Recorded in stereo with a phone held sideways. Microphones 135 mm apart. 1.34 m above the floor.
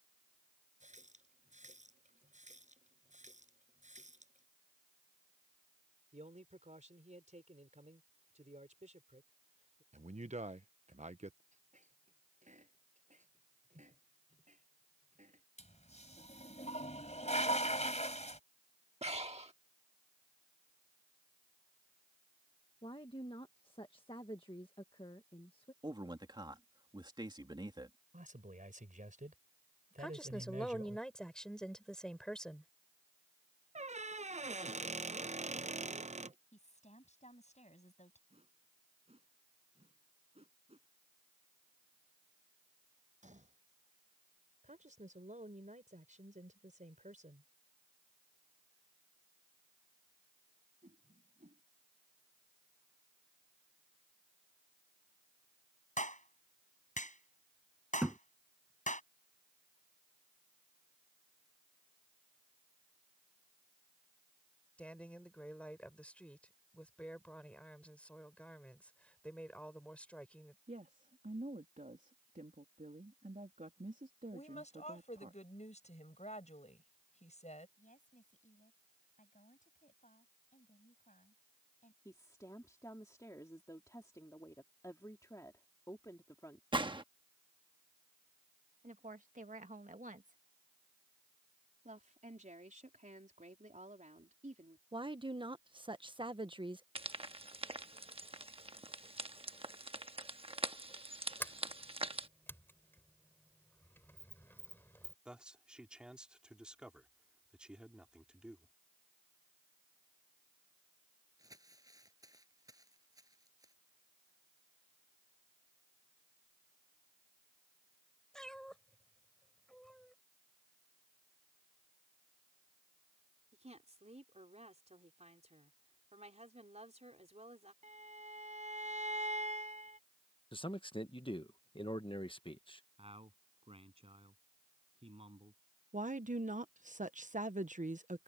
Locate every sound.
0.8 s a running tap: 65° right (ahead or behind)
6.1 s a man speaking: 65° right (ahead or behind)
9.9 s a man speaking: 60° right (ahead or behind)
11.5 s a squeak: 65° right (ahead or behind)
15.6 s a toilet flushing: 60° left (ahead or behind)
19.0 s breathing: 55° right (ahead or behind)
22.8 s a woman speaking: 40° left (ahead or behind)
25.8 s a man speaking: 35° right (ahead or behind)
28.1 s a man speaking: 80° right
30.0 s a woman speaking: 5° left (ahead or behind)
33.8 s a squeak: 60° right (ahead or behind)
36.5 s a woman speaking: 60° left (ahead or behind)
38.3 s a whoosh: 50° right (ahead or behind)
43.2 s a gunshot: 65° right (ahead or behind)
44.6 s a woman speaking: 75° right (ahead or behind)
50.8 s a whoosh: 75° right (ahead or behind)
56.0 s a clap: 75° left (ahead or behind)
58.0 s a thud: 10° right (ahead or behind)
64.8 s a woman speaking: 10° left (ahead or behind)
70.7 s a woman speaking: 75° right (ahead or behind)
74.3 s a woman speaking: 60° left (ahead or behind)
77.8 s a woman speaking: 75° left (ahead or behind)
82.0 s a woman speaking: 25° left (ahead or behind)
86.7 s a gunshot: 40° right (ahead or behind)
88.8 s a woman speaking: 75° right (ahead or behind)
91.8 s a woman speaking: 70° right (ahead or behind)
94.9 s a woman speaking: 40° right (ahead or behind)
97.0 s frying: 45° right (ahead or behind)
101.4 s a sliding door: 15° left (ahead or behind)
105.2 s a man speaking: 5° right (ahead or behind)
111.4 s crumpling: 30° right (ahead or behind)
118.3 s a cat meowing: 5° left (ahead or behind)
123.5 s a woman speaking: 55° right (ahead or behind)
127.8 s a violin: 60° right (ahead or behind)
130.5 s a man speaking: 40° left (ahead or behind)
133.0 s a man speaking: 50° right (ahead or behind)
135.9 s a woman speaking: 75° right (ahead or behind)